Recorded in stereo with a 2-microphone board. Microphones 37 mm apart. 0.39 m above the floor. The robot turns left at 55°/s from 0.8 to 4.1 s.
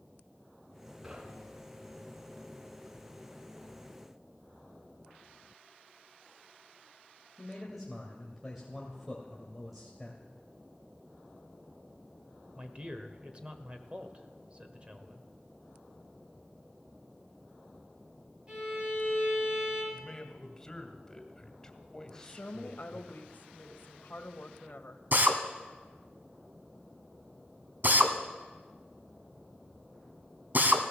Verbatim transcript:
He made up his mind and placed one foot on the lowest step. "My dear, it's not my fault," said the gentleman. You may have observed that I twice... So many idle weeks made it seem harder work than ever.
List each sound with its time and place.
1.0 s knocking: centre (ahead or behind), 4 m; by 1.6 s 35° right (ahead or behind), 4 m
7.4 s a man speaking: 5° right (ahead or behind), 2.0 m
12.6 s a man speaking: 30° right (ahead or behind), 1.2 m
18.5 s a violin: 30° right (ahead or behind), 7 m
19.9 s a man speaking: 15° left (ahead or behind), 1.8 m
22.1 s a woman speaking: 55° left (ahead or behind), 1.4 m
25.1 s a drill: 55° right (ahead or behind), 1.4 m